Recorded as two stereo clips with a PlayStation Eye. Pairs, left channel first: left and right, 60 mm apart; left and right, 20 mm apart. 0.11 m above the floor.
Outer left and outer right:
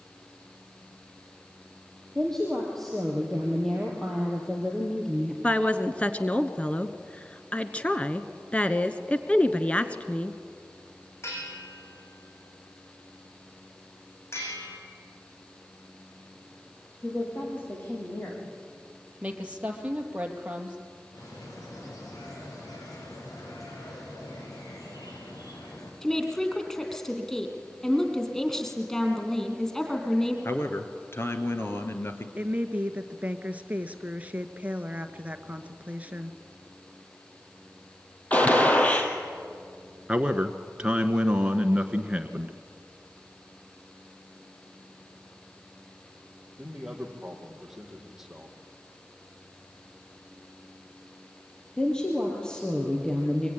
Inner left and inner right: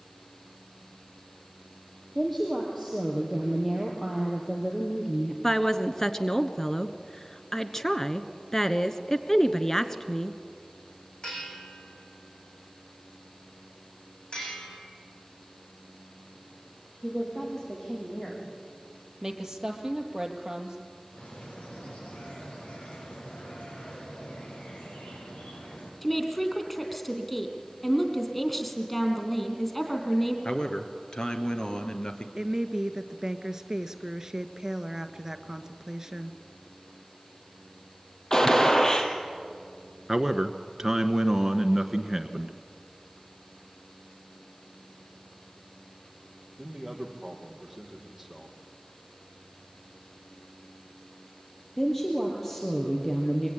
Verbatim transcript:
Then she walked slowly down the narrow aisle of the little meeting. If I wasn't such an old fellow, I'd try. That is, if anybody asked me. We were fellows that came near. Make a stuffing of breadcrumbs. She made frequent trips to the gate and looked as anxiously down the lane as ever her neighbor. However, time went on and nothing. It may be that the banker's face grew a shade paler after that contemplation. However, time went on and nothing happened. Then the other problem presented itself. Then she walked slowly down the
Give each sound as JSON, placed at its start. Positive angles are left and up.
{"t": 2.1, "sound": "a woman speaking", "side_deg": 10, "distance_m": 4.0}
{"t": 5.4, "sound": "a woman speaking", "side_deg": 20, "distance_m": 1.1}
{"t": 11.2, "sound": "a bell", "side_deg": 45, "distance_m": 7.5}
{"t": 17.0, "sound": "a woman speaking", "side_deg": 35, "distance_m": 9.0}
{"t": 19.2, "sound": "a woman speaking", "side_deg": -25, "distance_m": 3.0}
{"t": 21.1, "sound": "a bird", "side_deg": 80, "distance_m": 9.0}
{"t": 26.0, "sound": "a woman speaking", "side_deg": 10, "distance_m": 4.0}
{"t": 30.4, "sound": "a man speaking", "side_deg": 40, "distance_m": 1.9}
{"t": 32.4, "sound": "a woman speaking", "side_deg": -25, "distance_m": 1.3}
{"t": 38.3, "sound": "a gunshot", "side_deg": 25, "distance_m": 2.5}
{"t": 40.1, "sound": "a man speaking", "side_deg": -15, "distance_m": 1.2}
{"t": 46.6, "sound": "a man speaking", "side_deg": -10, "distance_m": 4.0}
{"t": 51.8, "sound": "a woman speaking", "side_deg": 10, "distance_m": 3.5}